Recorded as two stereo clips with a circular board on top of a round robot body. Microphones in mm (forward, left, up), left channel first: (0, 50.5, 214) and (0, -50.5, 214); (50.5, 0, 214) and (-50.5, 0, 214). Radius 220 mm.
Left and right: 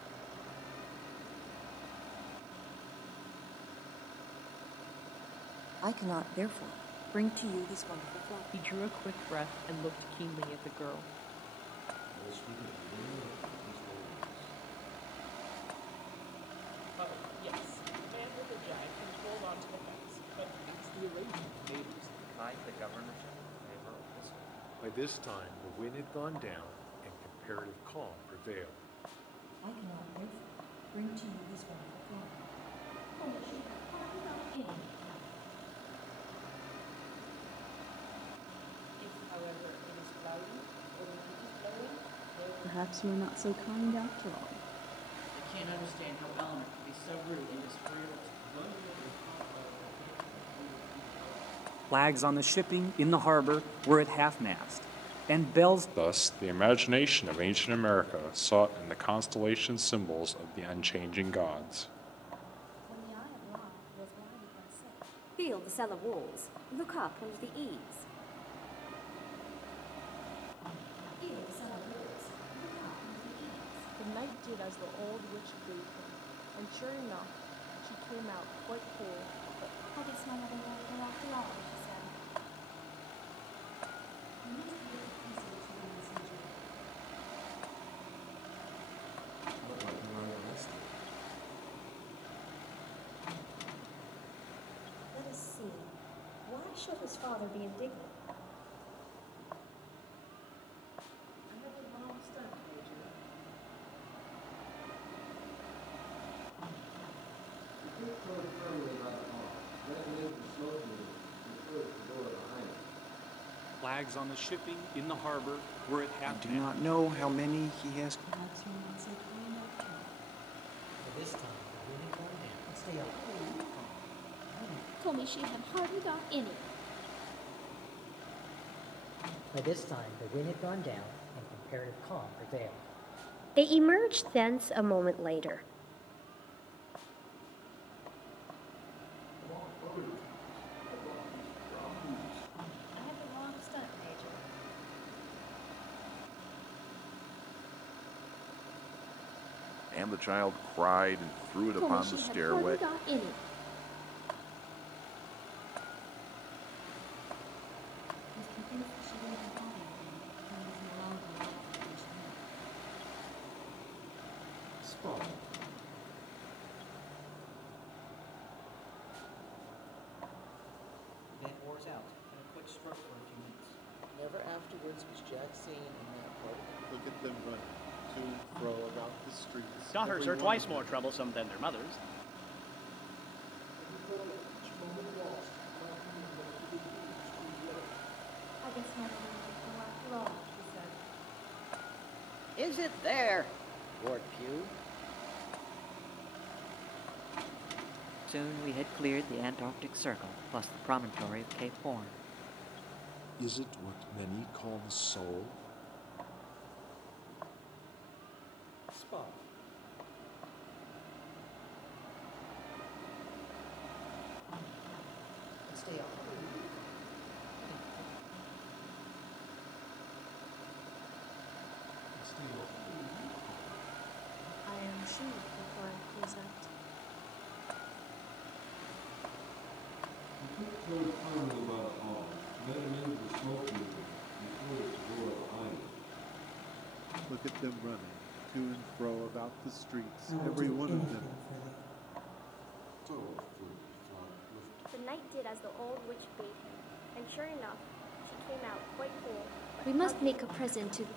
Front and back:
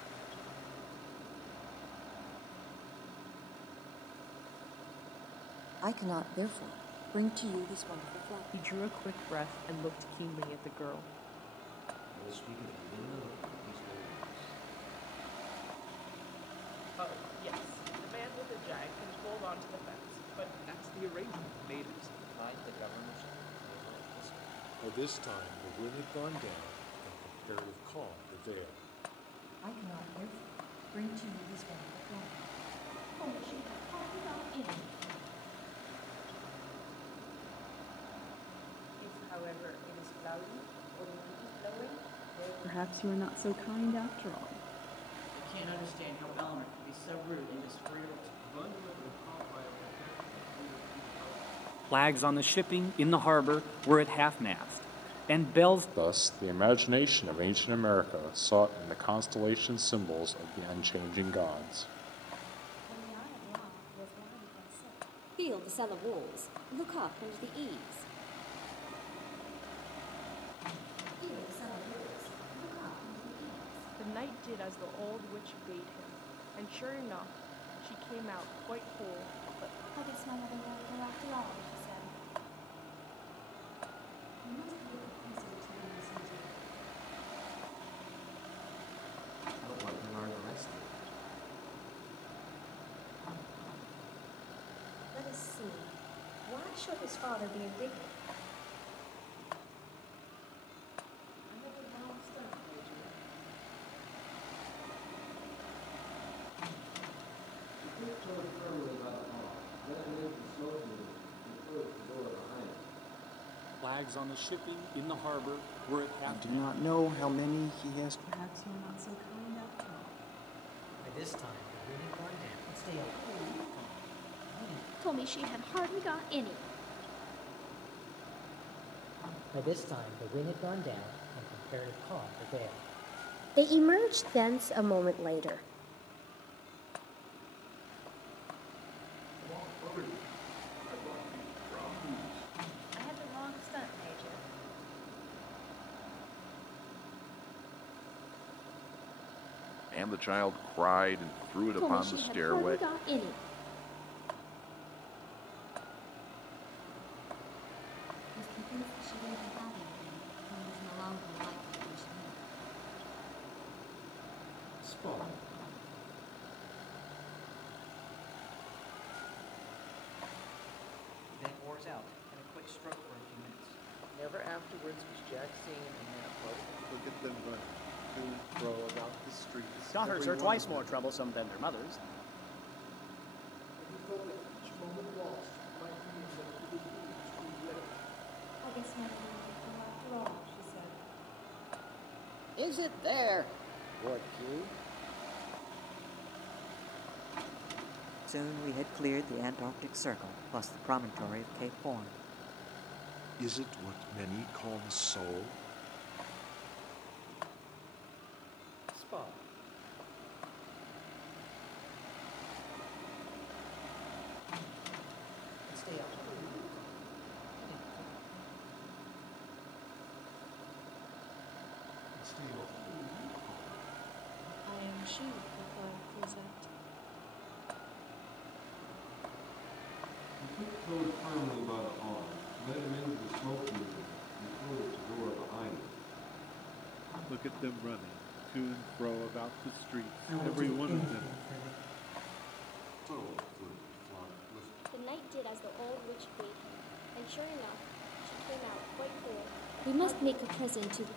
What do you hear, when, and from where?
5.8 s a woman speaking: 130° right, 1.1 m; by 8.4 s 140° left, 1.5 m
8.5 s a woman speaking: 35° left, 1.2 m
12.1 s a man speaking: 85° left, 7 m
17.0 s a woman speaking: 75° right, 3.5 m
20.7 s a man speaking: 85° right, 1.4 m
22.2 s a man speaking: 15° right, 3 m
24.8 s a man speaking: 15° left, 1.4 m
29.6 s a woman speaking: 85° right, 4 m
33.2 s a woman speaking: 90° left, 4.5 m
39.0 s a woman speaking: 65° right, 3.5 m
42.6 s a woman speaking: 65° right, 1.5 m
45.3 s a woman speaking: 50° left, 7 m
48.4 s a man speaking: 95° right, 5.5 m
51.9 s a man speaking: 55° right, 0.9 m
56.0 s a man speaking: 175° right, 1.3 m
62.9 s a woman speaking: 45° right, 4 m
65.4 s a woman speaking: 160° left, 1.6 m
71.2 s a woman speaking: 125° left, 6.5 m
74.0 s a woman speaking: 105° right, 1.4 m
80.0 s a woman speaking: 125° left, 4 m
84.4 s a woman speaking: 120° left, 7.5 m
89.6 s a man speaking: 100° right, 4.5 m
95.1 s a woman speaking: 85° left, 3.5 m
101.5 s a woman speaking: 40° right, 7 m
107.8 s a man speaking: 35° right, 8 m
113.8 s a man speaking: 170° left, 1.4 m
116.3 s a man speaking: 5° right, 1.4 m
118.3 s a woman speaking: 70° right, 4.5 m
121.0 s a man speaking: 95° right, 4.5 m
122.7 s a man speaking: 30° left, 3.5 m
125.0 s a woman speaking: 100° right, 1.8 m
129.5 s a man speaking: 135° left, 2.0 m
133.6 s a woman speaking: 160° right, 1.0 m
139.4 s a man speaking: 100° left, 9.5 m
142.9 s a woman speaking: 100° left, 3.5 m
149.9 s a man speaking: 55° right, 0.9 m
151.8 s a woman speaking: 45° right, 1.6 m
158.4 s a woman speaking: 90° right, 6.5 m
164.8 s a man speaking: 35° right, 6 m
171.3 s a man speaking: 80° left, 4.5 m
174.2 s a woman speaking: 80° right, 1.9 m
176.9 s a man speaking: 130° right, 2 m
179.9 s a man speaking: 20° left, 1.0 m
183.8 s a woman speaking: 75° right, 9 m
188.6 s a woman speaking: 10° right, 3.5 m
192.6 s a man speaking: 165° left, 1.7 m
198.3 s a man speaking: 155° right, 0.9 m
203.4 s a man speaking: 100° left, 1.2 m
208.9 s a man speaking: 105° left, 3 m
215.7 s a man speaking: 45° left, 4 m
222.1 s a man speaking: 130° left, 5 m
224.6 s a woman speaking: 150° left, 1.7 m
230.4 s a man speaking: 85° right, 6.5 m
237.3 s a man speaking: 65° right, 0.9 m
240.3 s a woman speaking: 100° left, 7.5 m
243.1 s a man speaking: 90° right, 4.5 m
244.9 s a woman speaking: 20° left, 1.8 m
249.8 s a woman speaking: 170° right, 1.9 m